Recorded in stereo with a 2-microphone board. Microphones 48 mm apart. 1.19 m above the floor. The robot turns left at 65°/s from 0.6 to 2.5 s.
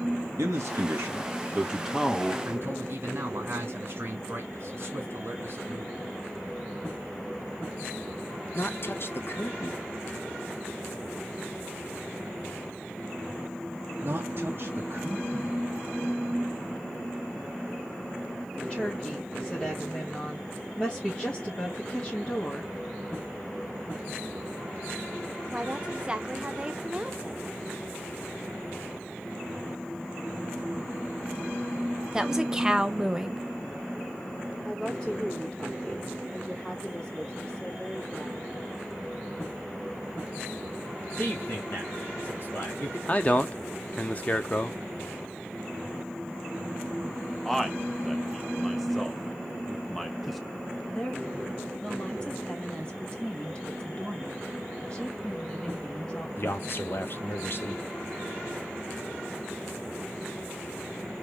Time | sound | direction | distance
0.4 | a man speaking | 90° right | 1.5 m
2.5 | a man speaking | 65° right (ahead or behind) | 1.9 m
8.5 | a woman speaking | 50° left (ahead or behind) | 0.7 m
14.0 | a woman speaking | 45° right (ahead or behind) | 0.6 m
18.6 | a woman speaking | 25° left (ahead or behind) | 1.6 m
25.5 | a woman speaking | 20° right (ahead or behind) | 0.6 m
32.1 | a woman speaking | 10° right (ahead or behind) | 0.7 m
34.6 | a woman speaking | 15° left (ahead or behind) | 2.5 m
41.2 | a man speaking | 45° left (ahead or behind) | 1.5 m
43.1 | a man speaking | 30° left (ahead or behind) | 0.6 m
47.5 | a man speaking | centre (ahead or behind) | 0.8 m
50.9 | a woman speaking | 20° left (ahead or behind) | 1.8 m
56.4 | a man speaking | 50° left (ahead or behind) | 0.8 m